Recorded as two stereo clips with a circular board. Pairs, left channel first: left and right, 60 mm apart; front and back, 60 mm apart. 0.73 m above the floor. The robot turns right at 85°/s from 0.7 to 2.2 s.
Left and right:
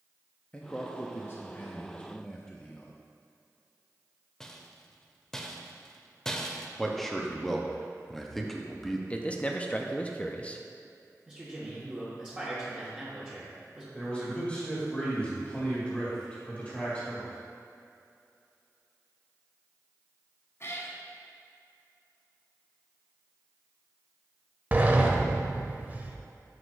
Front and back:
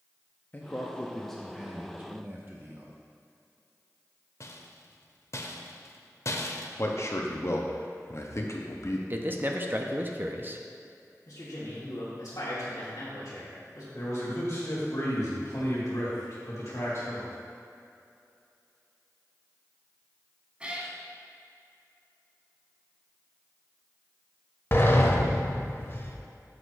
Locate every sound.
0.5 s a man speaking: 30° left, 0.6 m; by 2.9 s 155° left, 0.6 m
4.4 s a rattle: 10° left, 0.5 m
6.8 s a man speaking: 5° left, 0.7 m
9.1 s a man speaking: 145° left, 0.5 m
11.3 s a man speaking: 25° right, 1.5 m
13.9 s a man speaking: 20° left, 1.7 m
20.6 s a cat meowing: 115° left, 0.8 m
24.7 s a sliding door: 40° right, 0.6 m